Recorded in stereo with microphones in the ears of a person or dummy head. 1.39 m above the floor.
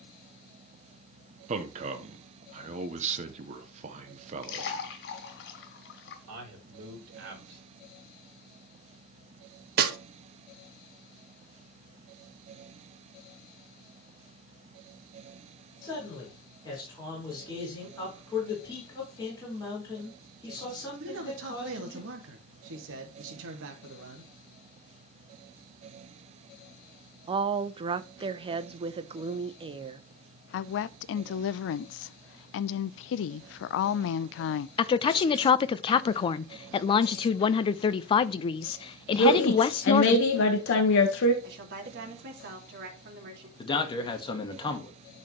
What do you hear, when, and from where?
1.5 s a man speaking: 40° right (ahead or behind), 1.0 m
4.4 s a splash: 60° left (ahead or behind), 2 m
6.3 s a man speaking: 60° right (ahead or behind), 3.5 m
9.8 s a snare drum: 50° right (ahead or behind), 0.9 m
15.8 s a man speaking: 20° left (ahead or behind), 4.5 m
21.0 s a man speaking: 70° right (ahead or behind), 1.2 m
27.3 s a woman speaking: 30° right (ahead or behind), 0.6 m
30.5 s a woman speaking: 65° left (ahead or behind), 0.5 m
34.8 s a woman speaking: 30° left (ahead or behind), 0.5 m
39.2 s a woman speaking: 70° left (ahead or behind), 1.3 m
41.4 s a woman speaking: 60° right (ahead or behind), 2.5 m
43.6 s a man speaking: 30° left (ahead or behind), 1.4 m